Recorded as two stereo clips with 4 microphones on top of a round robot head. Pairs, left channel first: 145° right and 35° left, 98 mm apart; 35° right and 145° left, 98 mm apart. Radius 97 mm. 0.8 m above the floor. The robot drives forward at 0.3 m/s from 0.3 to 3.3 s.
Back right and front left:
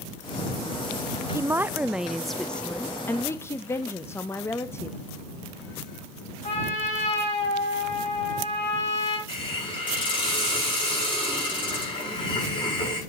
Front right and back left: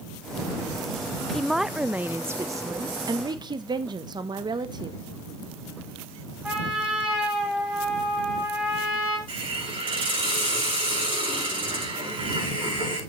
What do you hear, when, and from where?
1.3 s a woman speaking: 45° left, 0.5 m; by 5.0 s 160° left, 0.7 m
6.4 s a trumpet: 135° right, 4.5 m
9.3 s a hiss: 175° left, 9 m